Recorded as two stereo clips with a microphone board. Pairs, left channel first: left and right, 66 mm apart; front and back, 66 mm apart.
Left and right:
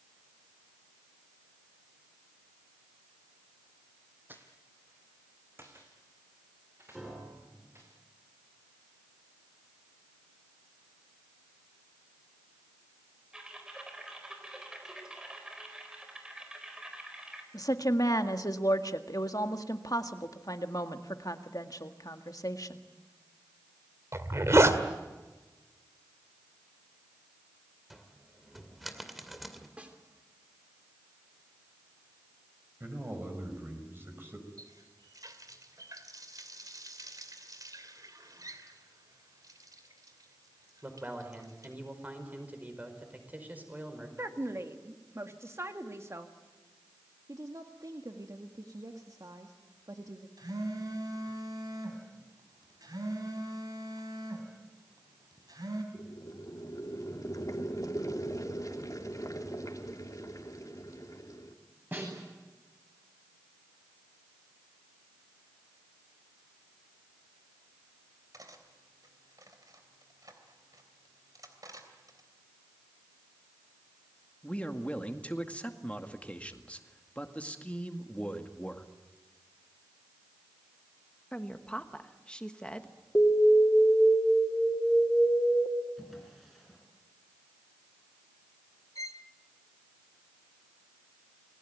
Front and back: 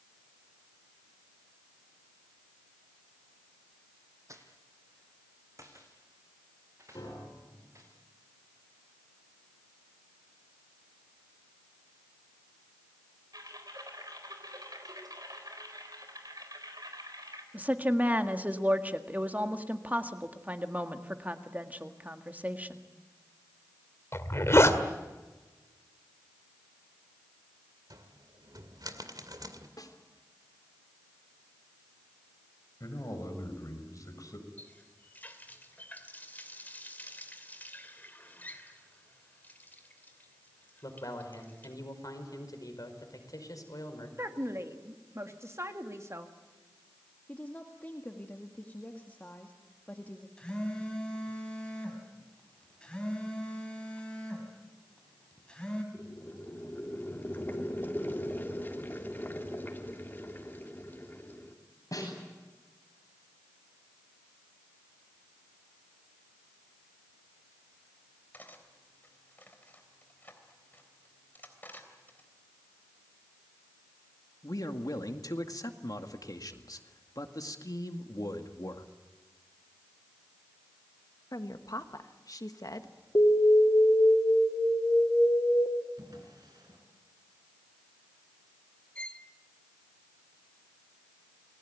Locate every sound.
4.3 s footsteps: 150° right, 3 m; by 7.9 s 140° right, 8.5 m
7.0 s a piano: 10° right, 7 m
13.3 s typing on a keyboard: 170° right, 4 m
17.5 s a woman speaking: 115° left, 1.7 m
24.1 s a zipper: 45° right, 2 m
27.9 s a cupboard door: straight behind, 2 m
29.8 s a snare drum: 20° right, 3 m
32.8 s a man speaking: 35° right, 5.5 m
34.6 s a running tap: 65° right, 3 m
40.8 s a man speaking: 25° right, 5 m
44.2 s a woman speaking: 135° right, 2.5 m
47.3 s a woman speaking: 65° right, 2.0 m
50.4 s a phone buzzing: 75° right, 4 m
55.9 s boiling: 60° left, 2.5 m
61.9 s a snare drum: 30° right, 9.5 m
68.3 s cutlery clinking: 60° right, 3 m
74.4 s a man speaking: 20° left, 2 m
81.3 s a woman speaking: 15° left, 1.8 m
83.2 s an alarm: 25° left, 4 m
86.0 s a drawer: straight behind, 5.5 m
89.0 s a violin: 70° left, 1.0 m